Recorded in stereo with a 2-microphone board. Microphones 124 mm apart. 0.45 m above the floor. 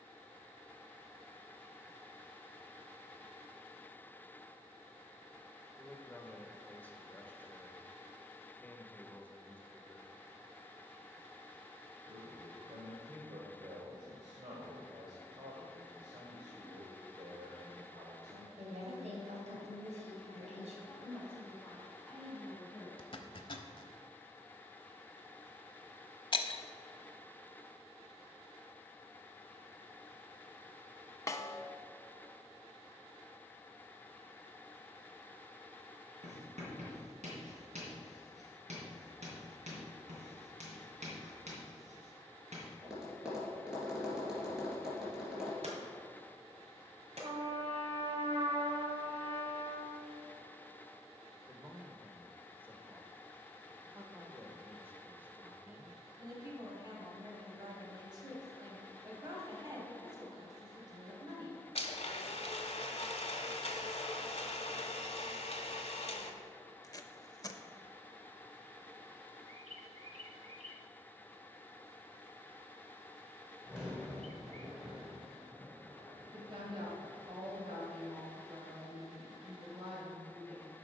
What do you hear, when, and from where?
5.8 s a man speaking: 15° left (ahead or behind), 1.2 m
12.1 s a man speaking: 50° right (ahead or behind), 1.7 m
18.6 s a woman speaking: 65° right (ahead or behind), 3 m
20.9 s a woman speaking: 10° left (ahead or behind), 3.5 m
23.0 s a zipper: 45° left (ahead or behind), 0.8 m
26.3 s breaking glass: 40° left (ahead or behind), 0.6 m
31.3 s a snare drum: 25° left (ahead or behind), 0.6 m
36.2 s writing: 80° right, 3.5 m
42.8 s tapping: 5° right (ahead or behind), 3 m
45.6 s hammering: 60° right (ahead or behind), 1.8 m
47.2 s a trumpet: 50° right (ahead or behind), 1.6 m
51.5 s a man speaking: 15° right (ahead or behind), 1.2 m
56.2 s a woman speaking: 35° right (ahead or behind), 2.5 m
61.8 s a blender: 55° left (ahead or behind), 1.0 m
66.8 s tape being pulled: 30° left (ahead or behind), 0.6 m
69.5 s a bird: 60° right (ahead or behind), 0.7 m
73.7 s a crack: 5° right (ahead or behind), 3.5 m
76.3 s a woman speaking: 50° right (ahead or behind), 2.5 m